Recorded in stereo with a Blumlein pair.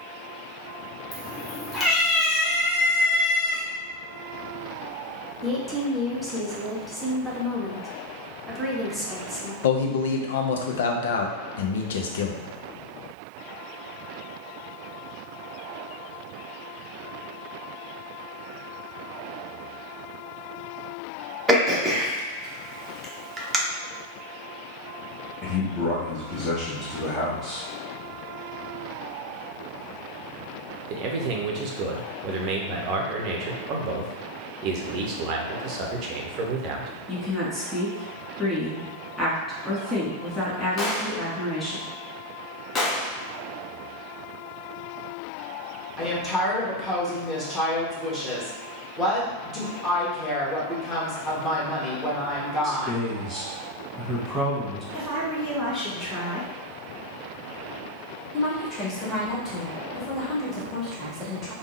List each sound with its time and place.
1.1 s a cat meowing: 15° right, 1.1 m; by 3.6 s 70° left, 1.5 m
5.4 s a woman speaking: straight ahead, 1.0 m
9.6 s a man speaking: 60° left, 0.6 m
21.5 s throat clearing: 5° right, 0.8 m
25.4 s a man speaking: 25° left, 1.1 m
30.9 s a man speaking: 40° right, 0.7 m
37.1 s a woman speaking: straight ahead, 1.7 m
40.8 s a gunshot: 25° left, 0.9 m
46.0 s a woman speaking: 15° left, 1.4 m
52.6 s a man speaking: straight ahead, 1.5 m
54.9 s a woman speaking: 5° left, 2.0 m
58.3 s a woman speaking: 15° left, 1.7 m